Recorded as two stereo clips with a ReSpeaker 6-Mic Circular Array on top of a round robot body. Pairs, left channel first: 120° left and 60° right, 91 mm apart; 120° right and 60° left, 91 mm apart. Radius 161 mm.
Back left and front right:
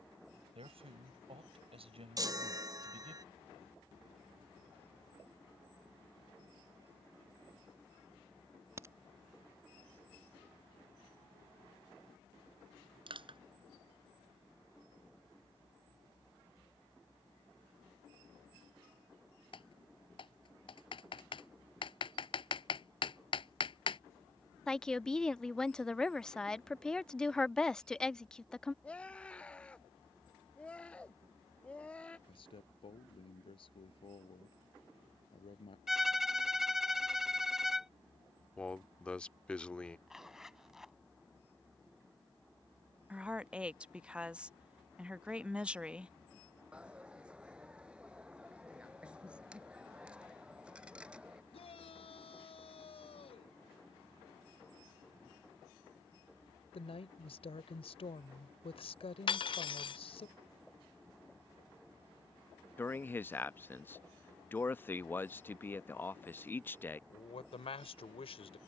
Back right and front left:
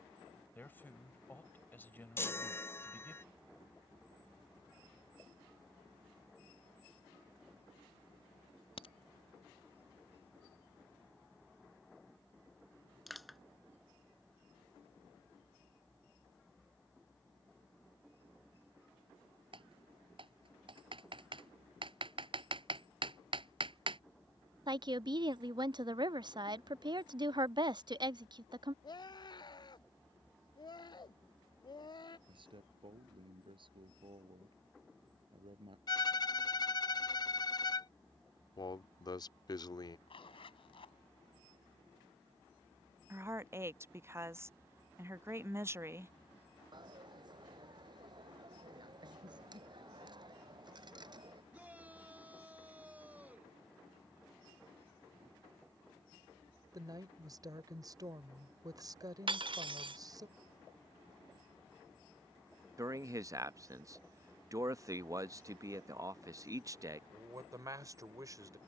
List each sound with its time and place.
0.6 s a man speaking: 50° right
2.2 s a chime: 70° right
8.8 s a crack: 120° right
13.1 s crushing: 30° right
19.5 s typing on a keyboard: 90° left
24.7 s a woman speaking: 40° left
28.8 s a scream: 160° right
32.3 s a man speaking: 95° left
35.9 s a violin: 145° right
38.6 s a man speaking: 160° right
40.1 s a zipper: 145° right
43.1 s a woman speaking: 15° left
46.7 s a dropped coin: 20° left
51.5 s a shout: 135° left
56.7 s a woman speaking: 110° left
59.3 s cutlery clinking: 90° left
62.8 s a man speaking: 70° left
67.1 s a man speaking: 115° left